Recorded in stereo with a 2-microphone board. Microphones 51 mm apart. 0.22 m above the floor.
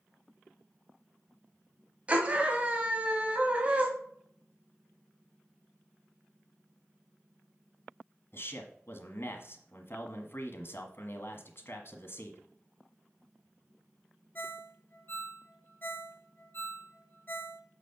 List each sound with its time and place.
2.1 s a scream: 25° right (ahead or behind), 1.0 m
8.3 s a man speaking: 50° left (ahead or behind), 1.4 m
14.3 s a ringtone: 45° left (ahead or behind), 1.1 m